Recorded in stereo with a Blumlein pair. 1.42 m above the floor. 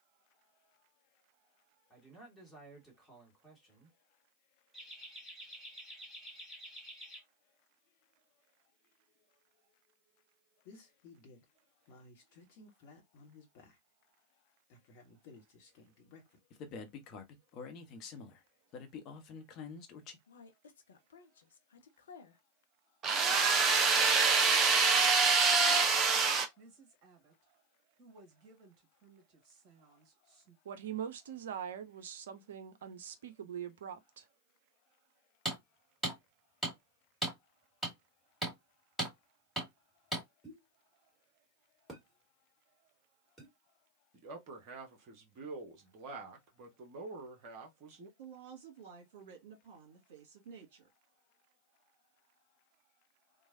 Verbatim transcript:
I do not desire to call in question This he did while he stretching flat on his back, after having finished his scanty breakfast. If the bed be carpet, or anything similar, let it be often cleansed or che- Why, it's got branches, I declare. Missus Abbott, who was given to primitive sounds... What he most desired was something unspeakably abrupt. The upper half of his bill was black, but the lower half was... The laws of life were written upon the face of nature.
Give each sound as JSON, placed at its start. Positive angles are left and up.
{"t": 1.9, "sound": "a man speaking", "azimuth_deg": 10, "distance_m": 1.9}
{"t": 4.7, "sound": "laughter", "azimuth_deg": 10, "distance_m": 1.8}
{"t": 10.7, "sound": "a man speaking", "azimuth_deg": 45, "distance_m": 1.0}
{"t": 16.5, "sound": "a man speaking", "azimuth_deg": 35, "distance_m": 0.8}
{"t": 20.3, "sound": "a woman speaking", "azimuth_deg": 65, "distance_m": 0.7}
{"t": 23.0, "sound": "a drill", "azimuth_deg": -25, "distance_m": 0.6}
{"t": 26.6, "sound": "a woman speaking", "azimuth_deg": -35, "distance_m": 1.7}
{"t": 30.6, "sound": "a woman speaking", "azimuth_deg": -60, "distance_m": 0.5}
{"t": 35.5, "sound": "hammering", "azimuth_deg": -5, "distance_m": 2.0}
{"t": 40.4, "sound": "a pop", "azimuth_deg": -5, "distance_m": 1.8}
{"t": 44.1, "sound": "a man speaking", "azimuth_deg": -40, "distance_m": 0.9}
{"t": 48.2, "sound": "a woman speaking", "azimuth_deg": -55, "distance_m": 1.4}